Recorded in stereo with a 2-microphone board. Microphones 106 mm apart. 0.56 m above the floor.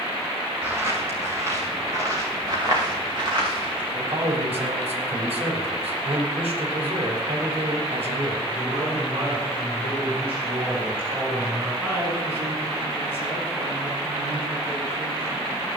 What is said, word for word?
Ecology examples conservatives who wish to preserve everything as good. The world environment and the wish war all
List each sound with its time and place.
0.6 s footsteps: 20° right (ahead or behind), 5.5 m; by 3.8 s 50° right (ahead or behind), 5.5 m
3.9 s a man speaking: 70° right (ahead or behind), 3.5 m
8.5 s a man speaking: 65° right (ahead or behind), 5.5 m
11.8 s a woman speaking: 20° right (ahead or behind), 6 m